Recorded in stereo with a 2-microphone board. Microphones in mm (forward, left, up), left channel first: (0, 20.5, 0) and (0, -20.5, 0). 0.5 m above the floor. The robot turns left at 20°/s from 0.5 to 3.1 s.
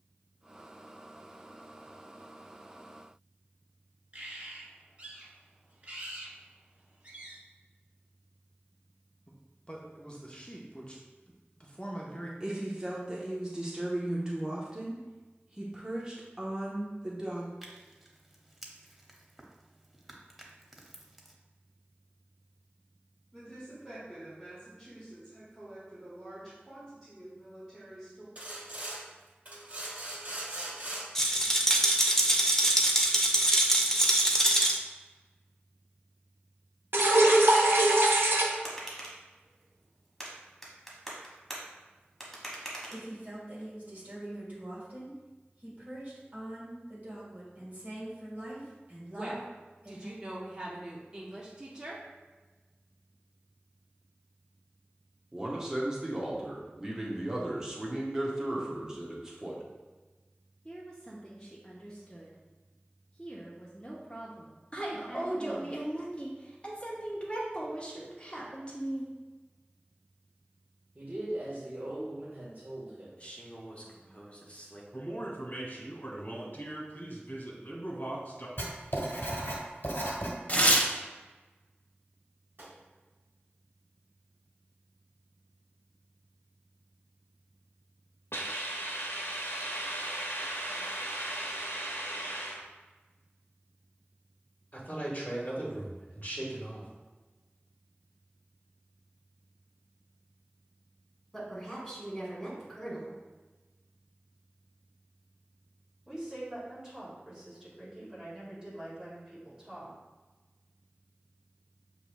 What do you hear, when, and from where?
4.1 s a bird: 35° right (ahead or behind), 1.0 m
9.3 s a man speaking: 25° left (ahead or behind), 0.7 m
12.4 s a woman speaking: 20° right (ahead or behind), 0.8 m
17.6 s tearing paper: 5° right (ahead or behind), 0.7 m
23.3 s a woman speaking: 10° right (ahead or behind), 1.7 m
28.4 s sawing: 40° right (ahead or behind), 1.8 m
31.1 s a rattle: 10° left (ahead or behind), 0.5 m
36.9 s dripping: 75° right (ahead or behind), 0.7 m
38.5 s tapping: centre (ahead or behind), 1.1 m
42.9 s a woman speaking: 45° right (ahead or behind), 2 m
49.1 s a woman speaking: 25° right (ahead or behind), 0.7 m
55.3 s a man speaking: 15° right (ahead or behind), 1.0 m
60.6 s a woman speaking: 15° left (ahead or behind), 0.7 m
64.7 s a woman speaking: 25° left (ahead or behind), 0.9 m
71.0 s a man speaking: 45° right (ahead or behind), 1.6 m
73.2 s a man speaking: 30° left (ahead or behind), 0.9 m
74.9 s a man speaking: 50° left (ahead or behind), 1.6 m
78.6 s writing: 70° left (ahead or behind), 1.2 m
80.5 s tearing paper: 40° left (ahead or behind), 0.6 m
82.6 s a gunshot: 55° right (ahead or behind), 2 m
88.3 s a hiss: 75° left (ahead or behind), 0.6 m
94.7 s a man speaking: 40° left (ahead or behind), 1.1 m
101.3 s a woman speaking: 5° left (ahead or behind), 2 m
106.1 s a woman speaking: 20° right (ahead or behind), 2 m